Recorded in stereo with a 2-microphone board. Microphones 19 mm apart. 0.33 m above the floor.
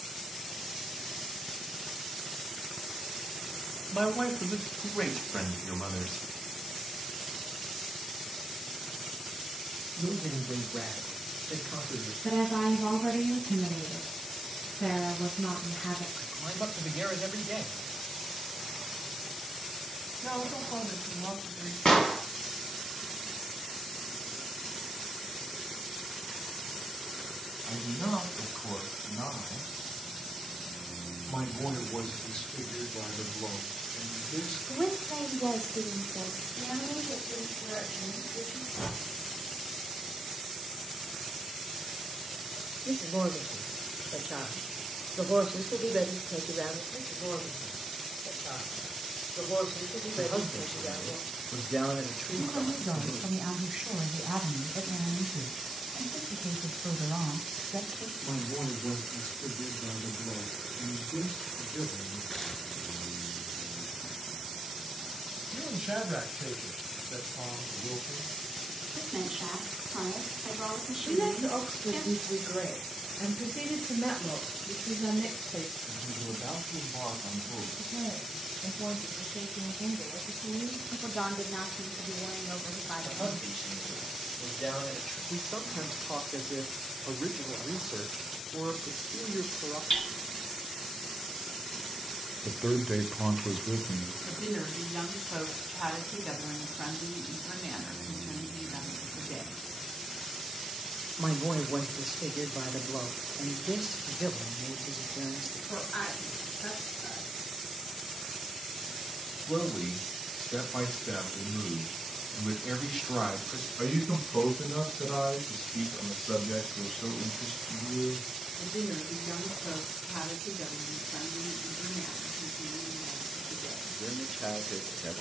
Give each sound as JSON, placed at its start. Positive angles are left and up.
{"t": 3.9, "sound": "a man speaking", "side_deg": 45, "distance_m": 1.7}
{"t": 10.0, "sound": "a man speaking", "side_deg": 60, "distance_m": 3.5}
{"t": 12.2, "sound": "a woman speaking", "side_deg": 75, "distance_m": 6.0}
{"t": 16.2, "sound": "a man speaking", "side_deg": 0, "distance_m": 1.1}
{"t": 20.2, "sound": "a woman speaking", "side_deg": 60, "distance_m": 2.0}
{"t": 21.9, "sound": "an explosion", "side_deg": 40, "distance_m": 2.5}
{"t": 27.6, "sound": "a man speaking", "side_deg": 60, "distance_m": 2.0}
{"t": 31.3, "sound": "a man speaking", "side_deg": 50, "distance_m": 2.0}
{"t": 34.7, "sound": "a woman speaking", "side_deg": 25, "distance_m": 1.1}
{"t": 36.5, "sound": "a woman speaking", "side_deg": 65, "distance_m": 2.5}
{"t": 38.7, "sound": "a whoosh", "side_deg": 70, "distance_m": 4.0}
{"t": 42.9, "sound": "a woman speaking", "side_deg": -30, "distance_m": 0.9}
{"t": 46.9, "sound": "a woman speaking", "side_deg": 25, "distance_m": 1.5}
{"t": 50.2, "sound": "a man speaking", "side_deg": 5, "distance_m": 1.1}
{"t": 52.3, "sound": "a woman speaking", "side_deg": -40, "distance_m": 1.2}
{"t": 58.2, "sound": "a man speaking", "side_deg": 60, "distance_m": 4.0}
{"t": 62.3, "sound": "tearing paper", "side_deg": 25, "distance_m": 0.9}
{"t": 65.5, "sound": "a man speaking", "side_deg": -25, "distance_m": 1.6}
{"t": 69.0, "sound": "a woman speaking", "side_deg": -15, "distance_m": 1.7}
{"t": 71.0, "sound": "a woman speaking", "side_deg": 75, "distance_m": 4.0}
{"t": 75.9, "sound": "a man speaking", "side_deg": 55, "distance_m": 2.0}
{"t": 77.8, "sound": "a woman speaking", "side_deg": 80, "distance_m": 5.5}
{"t": 80.9, "sound": "a woman speaking", "side_deg": 45, "distance_m": 1.3}
{"t": 83.0, "sound": "a man speaking", "side_deg": 60, "distance_m": 4.5}
{"t": 85.3, "sound": "a man speaking", "side_deg": -15, "distance_m": 0.9}
{"t": 89.9, "sound": "hammering", "side_deg": 30, "distance_m": 2.5}
{"t": 92.5, "sound": "a man speaking", "side_deg": 0, "distance_m": 0.8}
{"t": 94.2, "sound": "a woman speaking", "side_deg": 20, "distance_m": 1.5}
{"t": 101.2, "sound": "a man speaking", "side_deg": -5, "distance_m": 1.0}
{"t": 105.7, "sound": "a woman speaking", "side_deg": 70, "distance_m": 3.0}
{"t": 109.5, "sound": "a man speaking", "side_deg": 30, "distance_m": 2.0}
{"t": 113.8, "sound": "a man speaking", "side_deg": 40, "distance_m": 3.0}
{"t": 118.6, "sound": "a woman speaking", "side_deg": 65, "distance_m": 3.0}
{"t": 124.0, "sound": "a man speaking", "side_deg": -5, "distance_m": 0.9}